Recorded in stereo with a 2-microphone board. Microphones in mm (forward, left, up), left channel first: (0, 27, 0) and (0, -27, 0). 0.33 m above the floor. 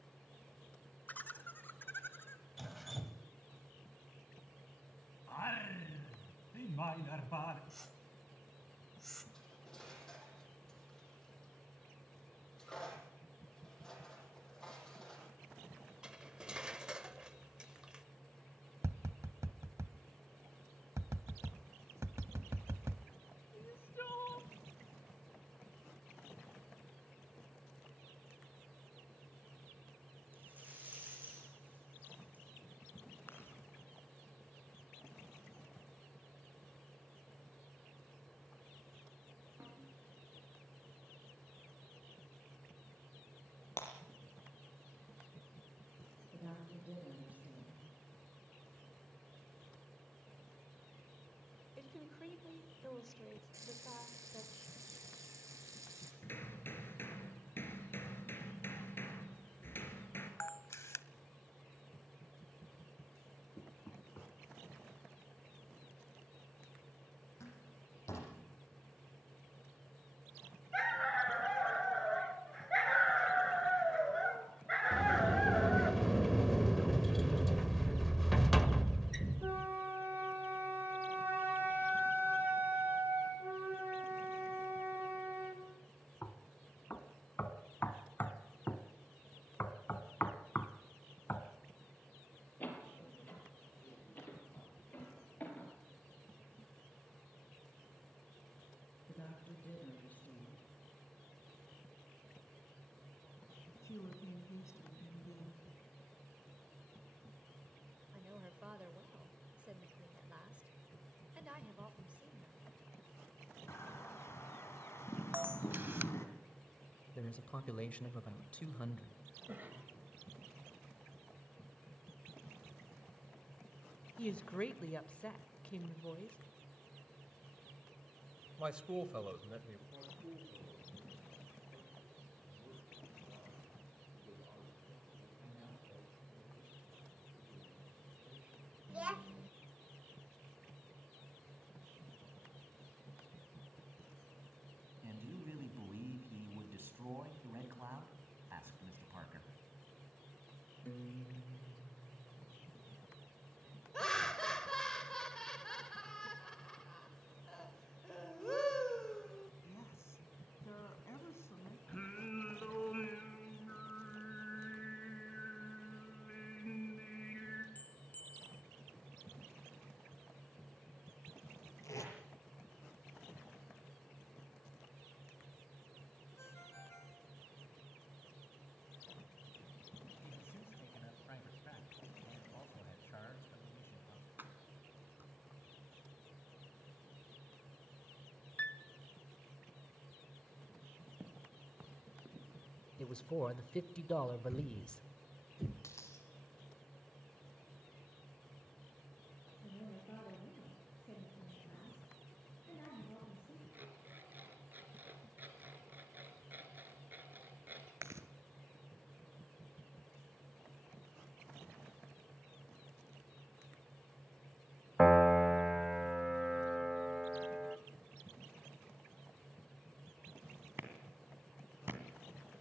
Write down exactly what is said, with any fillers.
Arr, in mijn ervaring. It concretely illustrates the fact that I know her father well, said McLean at last, and I have often seen her. There is a population of about two hundred. He is greatly upset, came the voice. My schoolfellows met me. And do you really believe he would destroy the Red Cloud? Asked Mister Parker. Yes, there are ever so many. Private practice and also had charge of the mission of It was for the fifty dollar valise. I know her father well, said McLean at last, and I have often seen her.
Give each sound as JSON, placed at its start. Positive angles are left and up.
{"t": 1.1, "sound": "laughter", "side_deg": 35, "distance_m": 1.7}
{"t": 2.6, "sound": "dripping", "side_deg": 0, "distance_m": 1.4}
{"t": 5.3, "sound": "singing", "side_deg": 50, "distance_m": 1.6}
{"t": 7.7, "sound": "a whoosh", "side_deg": 5, "distance_m": 2.0}
{"t": 9.3, "sound": "cutlery clinking", "side_deg": 10, "distance_m": 6.5}
{"t": 16.0, "sound": "cutlery clinking", "side_deg": -15, "distance_m": 0.5}
{"t": 18.8, "sound": "tapping", "side_deg": -65, "distance_m": 0.8}
{"t": 23.5, "sound": "crying", "side_deg": 45, "distance_m": 0.6}
{"t": 30.3, "sound": "a rattle", "side_deg": -35, "distance_m": 7.5}
{"t": 33.3, "sound": "chewing", "side_deg": 45, "distance_m": 3.5}
{"t": 39.6, "sound": "a snare drum", "side_deg": -55, "distance_m": 9.5}
{"t": 43.8, "sound": "breaking glass", "side_deg": 55, "distance_m": 4.5}
{"t": 46.3, "sound": "a woman speaking", "side_deg": -25, "distance_m": 9.0}
{"t": 51.8, "sound": "a woman speaking", "side_deg": 5, "distance_m": 1.3}
{"t": 53.5, "sound": "a running tap", "side_deg": -80, "distance_m": 4.5}
{"t": 56.2, "sound": "hammering", "side_deg": 45, "distance_m": 3.0}
{"t": 60.4, "sound": "a camera shutter", "side_deg": 65, "distance_m": 0.6}
{"t": 63.6, "sound": "knocking", "side_deg": 45, "distance_m": 3.0}
{"t": 67.4, "sound": "a door slam", "side_deg": 60, "distance_m": 9.0}
{"t": 70.7, "sound": "a dog barking", "side_deg": 5, "distance_m": 1.5}
{"t": 74.9, "sound": "a sliding door", "side_deg": 5, "distance_m": 0.8}
{"t": 79.4, "sound": "a flute", "side_deg": -40, "distance_m": 5.0}
{"t": 86.2, "sound": "knocking", "side_deg": 35, "distance_m": 1.7}
{"t": 92.6, "sound": "a door slam", "side_deg": 35, "distance_m": 5.0}
{"t": 99.1, "sound": "a woman speaking", "side_deg": 30, "distance_m": 5.0}
{"t": 103.8, "sound": "a woman speaking", "side_deg": 70, "distance_m": 3.5}
{"t": 108.1, "sound": "a woman speaking", "side_deg": -20, "distance_m": 1.2}
{"t": 113.7, "sound": "a bird", "side_deg": 60, "distance_m": 3.5}
{"t": 115.3, "sound": "a camera shutter", "side_deg": -45, "distance_m": 0.6}
{"t": 117.2, "sound": "a man speaking", "side_deg": 25, "distance_m": 1.3}
{"t": 119.5, "sound": "a cough", "side_deg": -35, "distance_m": 1.9}
{"t": 124.2, "sound": "a woman speaking", "side_deg": 25, "distance_m": 0.9}
{"t": 128.6, "sound": "a man speaking", "side_deg": -20, "distance_m": 1.1}
{"t": 129.9, "sound": "a man speaking", "side_deg": -55, "distance_m": 6.0}
{"t": 135.4, "sound": "a man speaking", "side_deg": -25, "distance_m": 6.5}
{"t": 138.9, "sound": "a child speaking", "side_deg": -20, "distance_m": 0.6}
{"t": 145.0, "sound": "a man speaking", "side_deg": -45, "distance_m": 3.0}
{"t": 150.8, "sound": "a guitar", "side_deg": 35, "distance_m": 4.0}
{"t": 153.9, "sound": "laughter", "side_deg": 15, "distance_m": 1.4}
{"t": 159.6, "sound": "a woman speaking", "side_deg": 55, "distance_m": 2.5}
{"t": 161.9, "sound": "singing", "side_deg": 20, "distance_m": 2.5}
{"t": 167.8, "sound": "a bell", "side_deg": 35, "distance_m": 1.1}
{"t": 171.8, "sound": "tape being pulled", "side_deg": 80, "distance_m": 8.5}
{"t": 176.4, "sound": "a ringtone", "side_deg": 55, "distance_m": 3.5}
{"t": 180.2, "sound": "a man speaking", "side_deg": 50, "distance_m": 2.5}
{"t": 184.4, "sound": "keys jangling", "side_deg": -40, "distance_m": 2.0}
{"t": 188.6, "sound": "a piano", "side_deg": 35, "distance_m": 1.6}
{"t": 191.2, "sound": "footsteps", "side_deg": -30, "distance_m": 3.0}
{"t": 193.0, "sound": "a man speaking", "side_deg": 20, "distance_m": 0.8}
{"t": 194.5, "sound": "a thud", "side_deg": -10, "distance_m": 1.7}
{"t": 195.8, "sound": "a dropped coin", "side_deg": 65, "distance_m": 4.5}
{"t": 199.6, "sound": "a woman speaking", "side_deg": 40, "distance_m": 5.0}
{"t": 203.7, "sound": "an alarm clock", "side_deg": -40, "distance_m": 3.5}
{"t": 208.0, "sound": "chewing", "side_deg": -65, "distance_m": 1.2}
{"t": 215.0, "sound": "a piano", "side_deg": -5, "distance_m": 0.9}
{"t": 220.8, "sound": "a clap", "side_deg": -50, "distance_m": 2.5}